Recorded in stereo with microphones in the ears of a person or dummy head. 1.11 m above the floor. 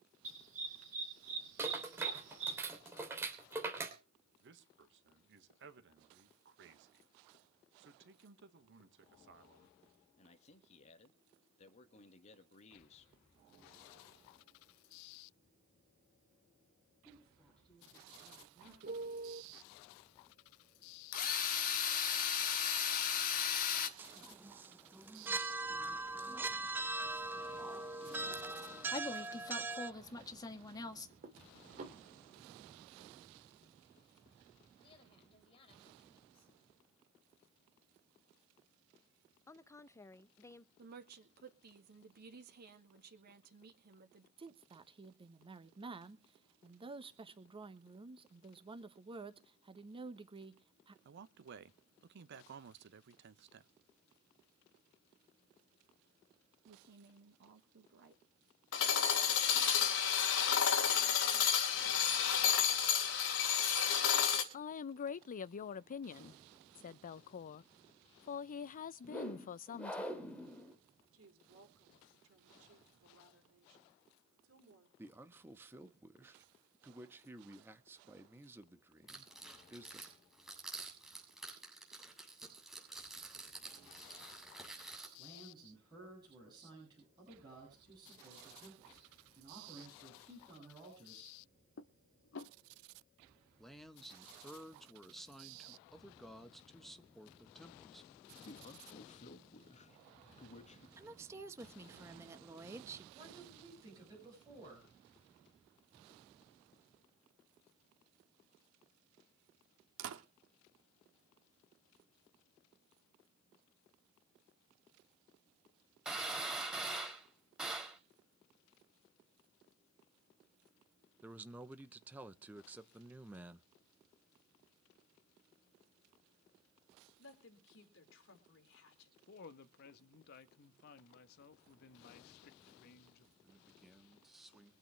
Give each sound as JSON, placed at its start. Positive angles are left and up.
{"t": 0.2, "sound": "a dog barking", "side_deg": -45, "distance_m": 4.5}
{"t": 1.6, "sound": "a rattle", "side_deg": -15, "distance_m": 3.5}
{"t": 4.4, "sound": "a man speaking", "side_deg": -55, "distance_m": 1.4}
{"t": 10.2, "sound": "a man speaking", "side_deg": 35, "distance_m": 1.7}
{"t": 17.1, "sound": "a woman speaking", "side_deg": 5, "distance_m": 8.5}
{"t": 18.8, "sound": "a piano", "side_deg": -50, "distance_m": 1.4}
{"t": 21.1, "sound": "a drill", "side_deg": 50, "distance_m": 1.0}
{"t": 24.0, "sound": "a chime", "side_deg": -5, "distance_m": 0.5}
{"t": 28.9, "sound": "a woman speaking", "side_deg": 20, "distance_m": 1.4}
{"t": 31.2, "sound": "dishes clattering", "side_deg": -45, "distance_m": 2.5}
{"t": 34.8, "sound": "a woman speaking", "side_deg": 30, "distance_m": 4.5}
{"t": 39.5, "sound": "a woman speaking", "side_deg": 20, "distance_m": 0.7}
{"t": 40.8, "sound": "a woman speaking", "side_deg": -55, "distance_m": 1.9}
{"t": 44.4, "sound": "a woman speaking", "side_deg": -20, "distance_m": 1.1}
{"t": 51.0, "sound": "a man speaking", "side_deg": -60, "distance_m": 0.8}
{"t": 56.6, "sound": "a woman speaking", "side_deg": -65, "distance_m": 1.3}
{"t": 58.7, "sound": "hammering", "side_deg": 75, "distance_m": 3.5}
{"t": 64.5, "sound": "a woman speaking", "side_deg": 50, "distance_m": 0.5}
{"t": 69.0, "sound": "a whoosh", "side_deg": 10, "distance_m": 2.5}
{"t": 71.1, "sound": "a woman speaking", "side_deg": -75, "distance_m": 3.5}
{"t": 75.0, "sound": "a man speaking", "side_deg": -10, "distance_m": 1.1}
{"t": 79.1, "sound": "tearing paper", "side_deg": -5, "distance_m": 7.5}
{"t": 85.2, "sound": "a man speaking", "side_deg": -25, "distance_m": 7.0}
{"t": 91.8, "sound": "dishes clattering", "side_deg": 65, "distance_m": 1.2}
{"t": 93.6, "sound": "a man speaking", "side_deg": 5, "distance_m": 1.3}
{"t": 98.5, "sound": "a man speaking", "side_deg": 40, "distance_m": 1.7}
{"t": 101.0, "sound": "a woman speaking", "side_deg": -15, "distance_m": 1.1}
{"t": 103.1, "sound": "a woman speaking", "side_deg": -20, "distance_m": 8.0}
{"t": 110.0, "sound": "a door slam", "side_deg": -80, "distance_m": 1.4}
{"t": 116.0, "sound": "a gunshot", "side_deg": -5, "distance_m": 2.5}
{"t": 121.2, "sound": "a man speaking", "side_deg": -10, "distance_m": 0.6}
{"t": 127.2, "sound": "a woman speaking", "side_deg": 70, "distance_m": 4.5}
{"t": 129.3, "sound": "a woman speaking", "side_deg": 55, "distance_m": 1.1}
{"t": 133.4, "sound": "a man speaking", "side_deg": 0, "distance_m": 1.7}